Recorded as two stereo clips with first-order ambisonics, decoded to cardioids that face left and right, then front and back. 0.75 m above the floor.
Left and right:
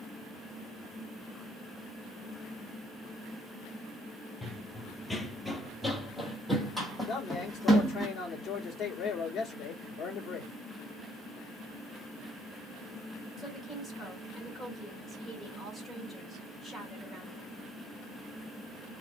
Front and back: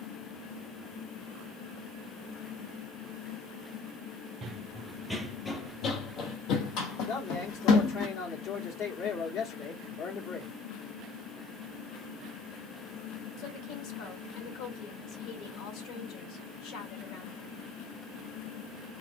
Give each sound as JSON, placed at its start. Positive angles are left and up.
{"t": 4.4, "sound": "running footsteps", "azimuth_deg": 165, "distance_m": 0.8}
{"t": 7.1, "sound": "a man speaking", "azimuth_deg": 25, "distance_m": 1.5}
{"t": 13.4, "sound": "a woman speaking", "azimuth_deg": 0, "distance_m": 2.0}